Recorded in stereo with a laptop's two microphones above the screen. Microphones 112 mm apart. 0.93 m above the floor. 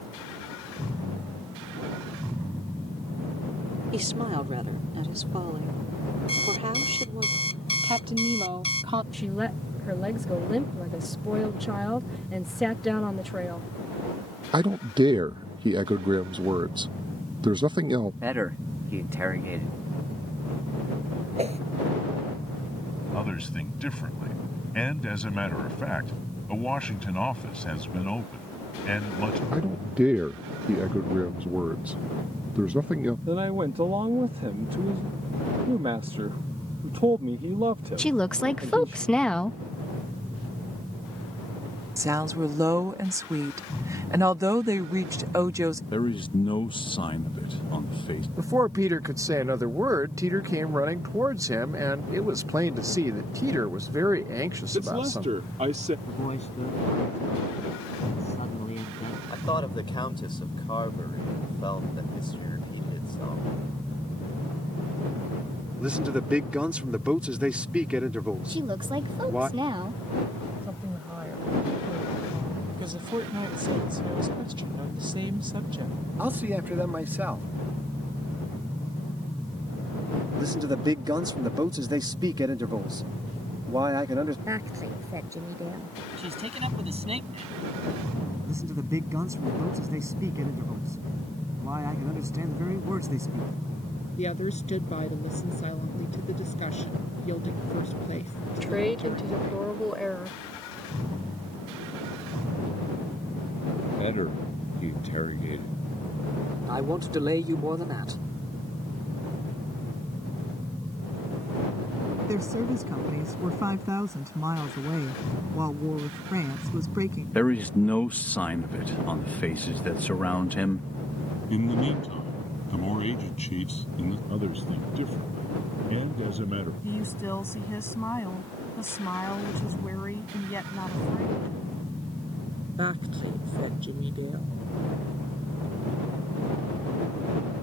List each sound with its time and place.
3.9 s a woman speaking: 70° right (ahead or behind)
6.3 s an alarm clock: 60° left (ahead or behind)
7.8 s a woman speaking: 55° right (ahead or behind)
9.1 s a woman speaking: centre (ahead or behind)
14.5 s a man speaking: 45° right (ahead or behind)
18.2 s a man speaking: 20° right (ahead or behind)
21.4 s a whoosh: 75° right (ahead or behind)
23.1 s a man speaking: 10° left (ahead or behind)
29.5 s a man speaking: 10° right (ahead or behind)
33.3 s a man speaking: 55° right (ahead or behind)
38.0 s a woman speaking: 10° left (ahead or behind)
42.0 s a woman speaking: 30° right (ahead or behind)
45.9 s a man speaking: 50° left (ahead or behind)
48.4 s a man speaking: 30° right (ahead or behind)
54.7 s a man speaking: 80° right
56.1 s a man speaking: 75° left (ahead or behind)
59.3 s a man speaking: 45° left (ahead or behind)
65.8 s a man speaking: 10° right (ahead or behind)
68.5 s a woman speaking: 45° right (ahead or behind)
70.6 s a woman speaking: 15° right (ahead or behind)
72.7 s a woman speaking: 45° right (ahead or behind)
76.2 s a man speaking: 15° right (ahead or behind)
80.4 s a man speaking: 35° right (ahead or behind)
84.5 s a woman speaking: 30° right (ahead or behind)
86.2 s a man speaking: 65° right (ahead or behind)
88.5 s a man speaking: 25° right (ahead or behind)
94.2 s a woman speaking: 85° left
98.5 s a woman speaking: centre (ahead or behind)
104.0 s a man speaking: 75° left (ahead or behind)
106.7 s a man speaking: 35° right (ahead or behind)
112.3 s a woman speaking: 25° right (ahead or behind)
117.3 s a man speaking: 15° left (ahead or behind)
121.5 s a man speaking: 75° left (ahead or behind)
124.3 s a man speaking: 70° right (ahead or behind)
126.8 s a woman speaking: 20° left (ahead or behind)
132.8 s a woman speaking: 50° right (ahead or behind)